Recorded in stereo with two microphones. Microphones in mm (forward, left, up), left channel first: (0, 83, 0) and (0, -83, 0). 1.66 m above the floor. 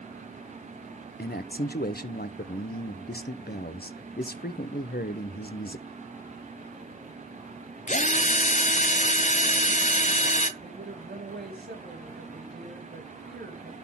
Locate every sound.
1.2 s a man speaking: 70° left (ahead or behind), 0.7 m
7.9 s a drill: 45° left (ahead or behind), 0.6 m
10.6 s a woman speaking: 75° right (ahead or behind), 2.5 m